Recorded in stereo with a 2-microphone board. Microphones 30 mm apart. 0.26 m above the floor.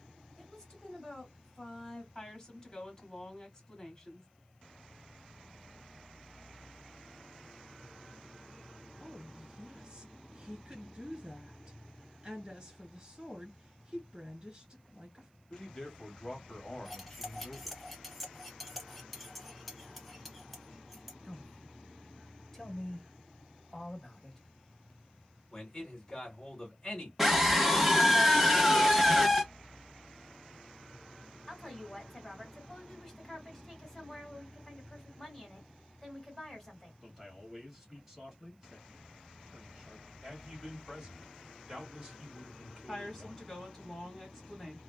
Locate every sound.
0.4 s a woman speaking: 15° left (ahead or behind), 1.6 m
2.1 s a woman speaking: 20° left (ahead or behind), 1.2 m
9.0 s a woman speaking: 25° right (ahead or behind), 1.7 m
15.5 s a man speaking: 25° left (ahead or behind), 0.9 m
16.9 s cutlery clinking: centre (ahead or behind), 0.7 m
21.2 s a man speaking: 10° left (ahead or behind), 1.0 m
25.5 s a man speaking: 15° left (ahead or behind), 1.2 m
27.2 s a scream: 5° right (ahead or behind), 1.0 m
31.5 s a woman speaking: 10° left (ahead or behind), 1.5 m
37.0 s a man speaking: 10° right (ahead or behind), 1.6 m
40.2 s a man speaking: 20° right (ahead or behind), 1.9 m
42.9 s a woman speaking: 5° left (ahead or behind), 1.4 m